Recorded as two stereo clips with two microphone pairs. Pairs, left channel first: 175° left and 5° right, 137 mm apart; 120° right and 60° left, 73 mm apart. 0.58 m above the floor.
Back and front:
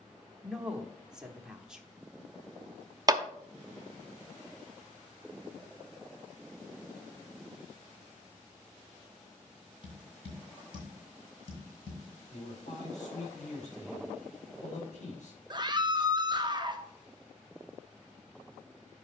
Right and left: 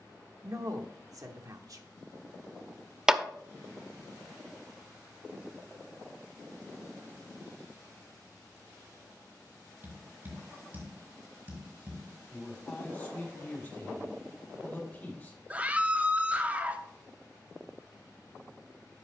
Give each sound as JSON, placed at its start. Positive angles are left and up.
{"t": 0.4, "sound": "a woman speaking", "azimuth_deg": 80, "distance_m": 1.0}
{"t": 3.1, "sound": "a clap", "azimuth_deg": -10, "distance_m": 0.5}
{"t": 9.8, "sound": "tapping", "azimuth_deg": 125, "distance_m": 4.0}
{"t": 12.3, "sound": "a man speaking", "azimuth_deg": 180, "distance_m": 1.9}
{"t": 15.5, "sound": "a scream", "azimuth_deg": 10, "distance_m": 0.8}